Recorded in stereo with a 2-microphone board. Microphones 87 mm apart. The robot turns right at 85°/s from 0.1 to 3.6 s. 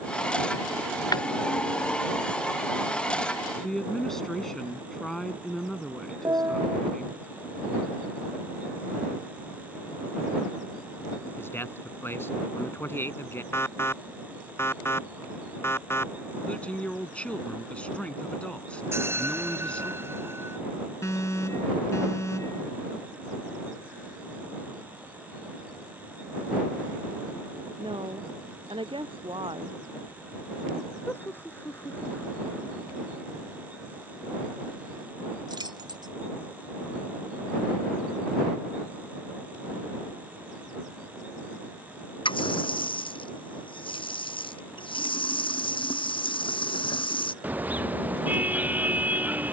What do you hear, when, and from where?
1.1 s a clap: 50° left (ahead or behind); by 1.2 s 60° left (ahead or behind)
3.6 s a woman speaking: 5° left (ahead or behind)
6.2 s a piano: 40° right (ahead or behind)
11.4 s a man speaking: 30° left (ahead or behind)
13.5 s an alarm: 30° left (ahead or behind)
16.5 s a man speaking: 15° left (ahead or behind)
18.9 s a bell: 30° right (ahead or behind)
21.0 s an alarm: 35° left (ahead or behind)
27.8 s a woman speaking: 80° right
31.1 s laughter: 25° left (ahead or behind)
35.5 s keys jangling: 60° right (ahead or behind)
42.2 s a running tap: 80° left
47.4 s a car horn: 20° right (ahead or behind)